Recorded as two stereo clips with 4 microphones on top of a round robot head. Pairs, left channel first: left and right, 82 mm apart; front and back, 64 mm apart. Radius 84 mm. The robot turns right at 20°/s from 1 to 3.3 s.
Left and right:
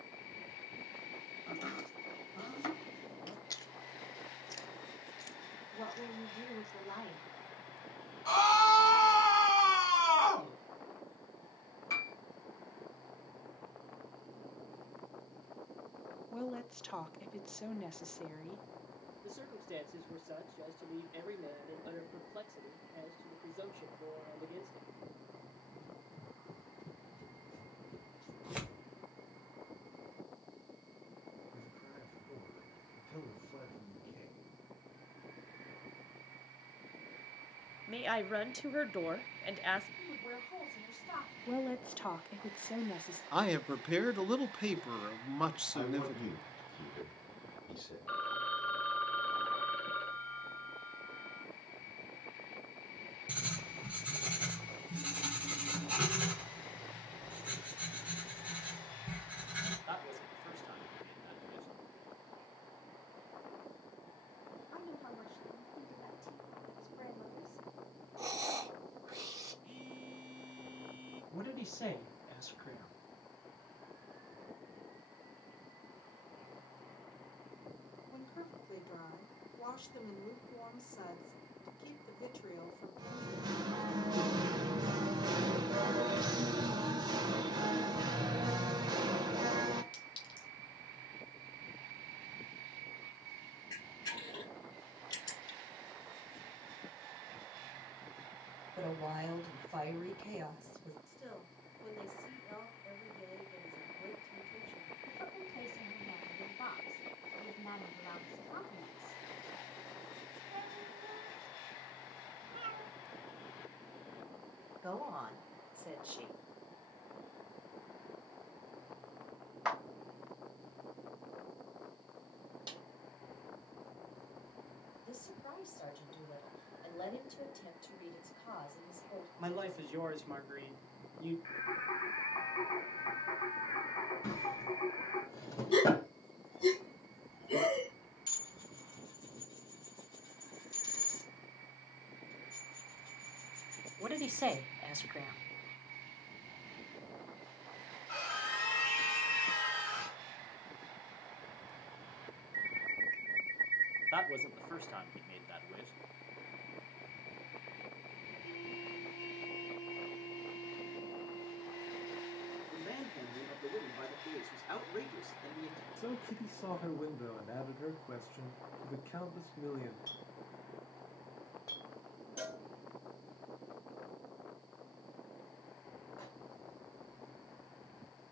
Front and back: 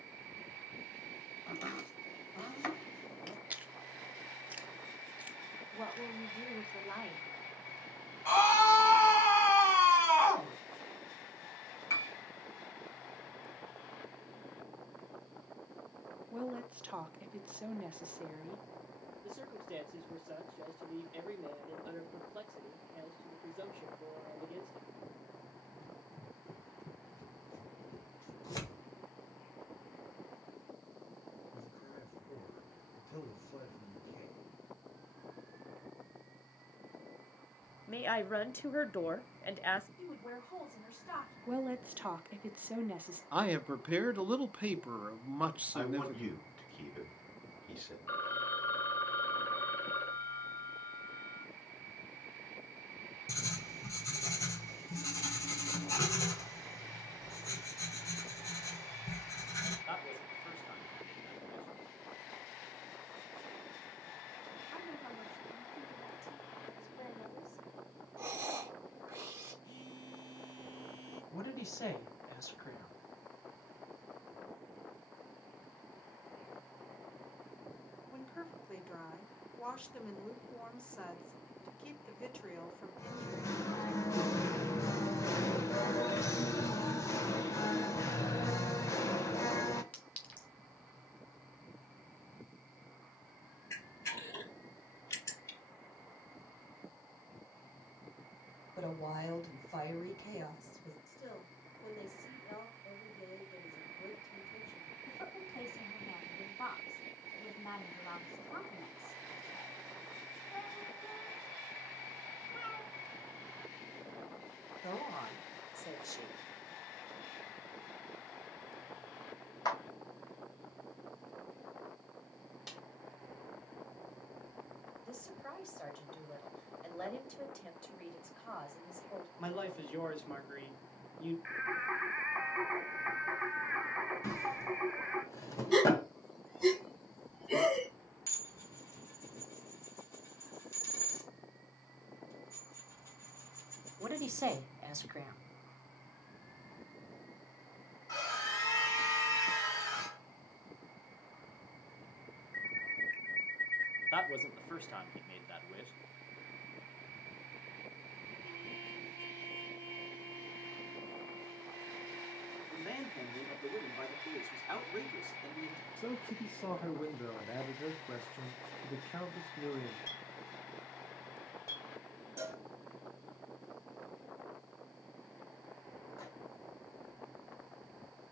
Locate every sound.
1.5 s chopping: 35° left, 4 m; by 3.4 s 70° left, 4 m
3.5 s chewing: 115° left, 0.8 m
5.7 s a woman speaking: 65° left, 2 m
8.2 s a scream: 45° left, 4.5 m
11.9 s a piano: 40° left, 3 m
16.3 s a woman speaking: 160° left, 0.8 m
19.2 s a man speaking: 120° right, 1.3 m
25.8 s running footsteps: 25° left, 2.5 m; by 28.3 s 50° left, 3.5 m
28.4 s tearing paper: 10° right, 1.9 m
31.5 s a man speaking: 20° left, 1.9 m
37.9 s a woman speaking: straight ahead, 0.8 m
40.0 s a woman speaking: 55° left, 3 m
41.5 s a woman speaking: 150° left, 0.7 m
43.3 s a man speaking: 155° right, 0.7 m
45.7 s a man speaking: 65° left, 3.5 m
48.1 s a phone ringing: 25° left, 0.9 m
53.3 s writing: 20° right, 2 m
59.9 s a man speaking: 55° right, 1.9 m
64.7 s a woman speaking: 40° left, 4.5 m
68.2 s breathing: 130° right, 1.1 m
69.6 s a phone buzzing: 10° right, 1.5 m
71.3 s a man speaking: 30° left, 3 m
78.1 s a woman speaking: 70° left, 1.9 m
83.0 s singing: 50° right, 0.7 m
89.9 s a clink: 70° left, 3 m
93.7 s a camera shutter: 45° left, 5 m
98.8 s a woman speaking: 30° right, 3.5 m
101.1 s a woman speaking: straight ahead, 3 m
105.1 s a woman speaking: 40° left, 5 m
110.5 s a cat meowing: 75° right, 0.8 m
114.8 s a woman speaking: 15° right, 1.8 m
119.7 s a clap: 5° right, 2 m
122.7 s a snare drum: 95° right, 1.0 m
125.0 s a woman speaking: 75° left, 3 m
129.4 s a man speaking: 60° right, 1.8 m
131.4 s singing: 90° left, 2 m
134.2 s a drawer: 35° left, 2.5 m
135.7 s a gasp: 85° left, 3 m
138.3 s dishes clattering: 45° left, 3.5 m
144.0 s a man speaking: 150° right, 1.3 m
148.1 s a scream: 15° left, 2.5 m
152.5 s an alarm: 60° right, 1.8 m
154.1 s a man speaking: 45° right, 1.0 m
158.4 s a trumpet: 45° left, 4.5 m
162.7 s a man speaking: 40° left, 4.5 m
166.0 s a man speaking: 50° left, 1.0 m
170.1 s a clink: 35° left, 4.5 m
172.4 s a cowbell: 150° right, 1.7 m
176.2 s a microwave: 25° left, 4 m